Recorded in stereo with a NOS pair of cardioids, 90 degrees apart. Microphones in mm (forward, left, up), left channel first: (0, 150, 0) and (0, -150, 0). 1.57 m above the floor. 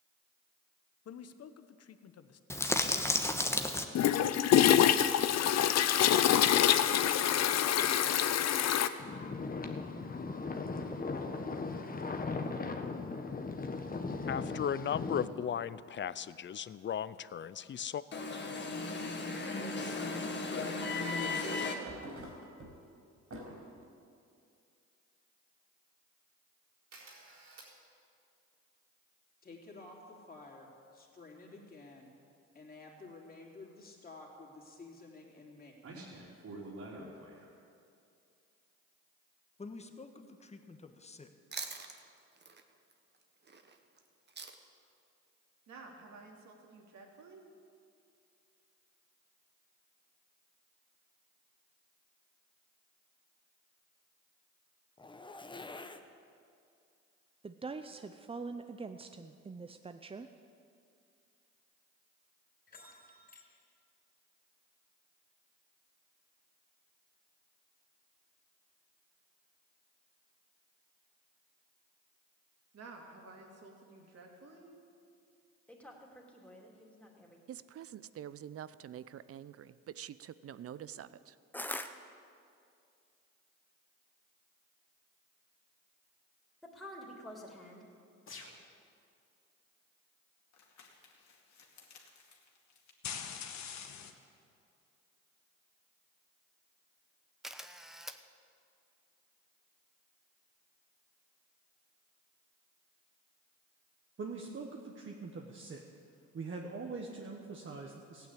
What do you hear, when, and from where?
1.1 s a man speaking: 55° left, 1.0 m
2.5 s crumpling: 10° left, 1.1 m
4.0 s a toilet flushing: 60° left, 0.7 m
9.0 s snoring: 30° left, 1.3 m
14.3 s a man speaking: 40° left, 0.5 m
18.1 s an alarm: 40° left, 1.9 m
21.9 s a thud: 50° right, 4 m
26.9 s a camera shutter: 65° right, 4 m
29.4 s a woman speaking: 30° left, 3.5 m
35.8 s a man speaking: 60° right, 4 m
39.6 s a man speaking: 20° left, 1.3 m
41.5 s chewing: 35° right, 1.4 m
45.7 s a woman speaking: 65° right, 2.5 m
55.0 s a zipper: 15° left, 0.9 m
57.4 s a woman speaking: 20° right, 0.6 m
62.7 s a bell: 30° left, 4 m
72.7 s a woman speaking: 55° right, 3 m
75.7 s a woman speaking: 5° left, 3 m
77.5 s a woman speaking: 50° right, 0.6 m
81.5 s crushing: 5° left, 0.8 m
86.6 s a woman speaking: 5° left, 3 m
88.3 s a gunshot: 45° left, 3 m
90.5 s crumpling: 65° left, 2.5 m
93.0 s frying: 65° left, 1.3 m
97.4 s a camera shutter: straight ahead, 0.8 m
104.2 s a man speaking: 40° right, 1.4 m